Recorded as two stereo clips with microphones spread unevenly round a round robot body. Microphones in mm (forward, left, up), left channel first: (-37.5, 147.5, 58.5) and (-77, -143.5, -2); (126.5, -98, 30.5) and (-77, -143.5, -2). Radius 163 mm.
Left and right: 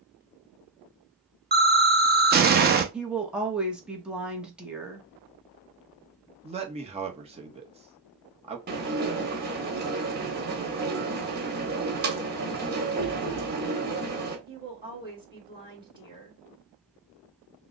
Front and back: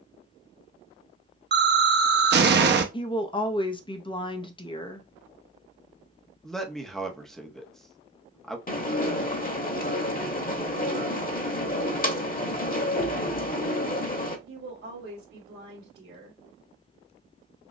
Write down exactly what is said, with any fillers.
You will always be blind, dear. Let me, however, say this. I... You will always be blind, dear.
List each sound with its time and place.
1.5 s an explosion: 145° right, 0.9 m
2.9 s a woman speaking: 45° right, 0.7 m
6.4 s a man speaking: 90° right, 0.9 m
8.7 s dishes clattering: 40° right, 1.2 m
14.5 s a woman speaking: 165° right, 1.9 m